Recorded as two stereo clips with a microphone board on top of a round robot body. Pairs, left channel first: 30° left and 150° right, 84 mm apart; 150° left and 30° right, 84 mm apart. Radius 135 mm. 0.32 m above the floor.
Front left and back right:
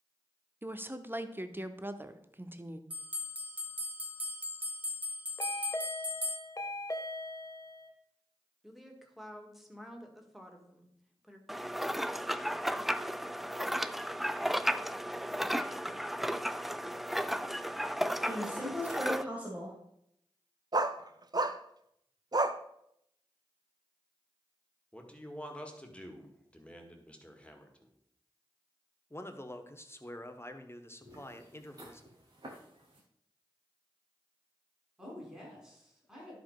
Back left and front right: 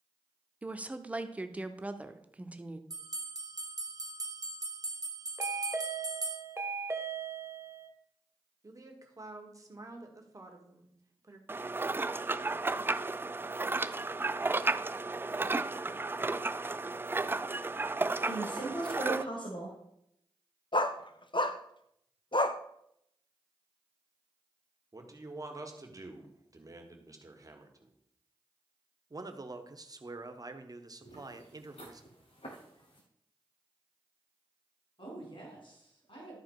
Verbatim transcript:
You are so like your dear brother, continued. Julia Cloud smiled at the thought of them, but her... In the simplest way possible. What do you want us to do? Demanded Mister Hammerton. One of the locusts whereof I renew the supply at intervals. Oh, yes. I have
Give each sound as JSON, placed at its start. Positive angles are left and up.
{"t": 0.6, "sound": "a woman speaking", "azimuth_deg": -95, "distance_m": 1.0}
{"t": 2.9, "sound": "a bell", "azimuth_deg": -75, "distance_m": 1.3}
{"t": 5.4, "sound": "a chime", "azimuth_deg": 10, "distance_m": 1.1}
{"t": 8.6, "sound": "a woman speaking", "azimuth_deg": -65, "distance_m": 1.9}
{"t": 11.5, "sound": "dishes clattering", "azimuth_deg": -65, "distance_m": 0.5}
{"t": 18.2, "sound": "a woman speaking", "azimuth_deg": 135, "distance_m": 2.5}
{"t": 20.7, "sound": "a dog barking", "azimuth_deg": 170, "distance_m": 0.7}
{"t": 24.9, "sound": "a man speaking", "azimuth_deg": -40, "distance_m": 1.8}
{"t": 29.1, "sound": "a man speaking", "azimuth_deg": -20, "distance_m": 1.2}
{"t": 31.0, "sound": "footsteps", "azimuth_deg": 150, "distance_m": 3.0}
{"t": 35.0, "sound": "a woman speaking", "azimuth_deg": 130, "distance_m": 4.5}